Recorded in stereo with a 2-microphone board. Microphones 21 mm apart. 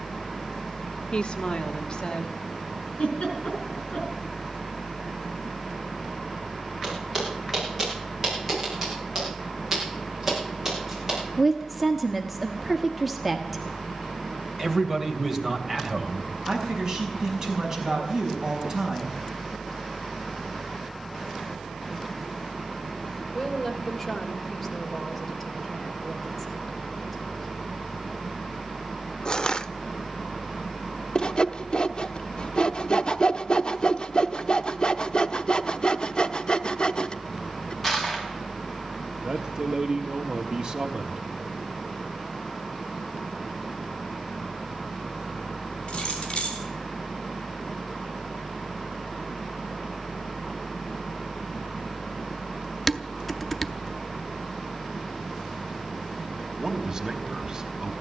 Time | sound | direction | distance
1.1 | a woman speaking | 50° left (ahead or behind) | 1.2 m
3.0 | a giggle | 65° left (ahead or behind) | 4.5 m
6.8 | footsteps | 5° right (ahead or behind) | 8.5 m
11.4 | a woman speaking | centre (ahead or behind) | 1.1 m
14.6 | a man speaking | 10° right (ahead or behind) | 2 m
16.4 | a man speaking | 30° right (ahead or behind) | 5.5 m
23.3 | a woman speaking | 10° left (ahead or behind) | 2 m
29.2 | crushing | 35° left (ahead or behind) | 0.6 m
31.1 | sawing | 40° left (ahead or behind) | 0.6 m
37.8 | crushing | 10° left (ahead or behind) | 4 m
39.2 | a man speaking | 40° right (ahead or behind) | 1.3 m
45.9 | keys jangling | 45° left (ahead or behind) | 4 m
52.9 | dishes clattering | 5° left (ahead or behind) | 0.6 m
56.6 | a man speaking | 35° right (ahead or behind) | 1.9 m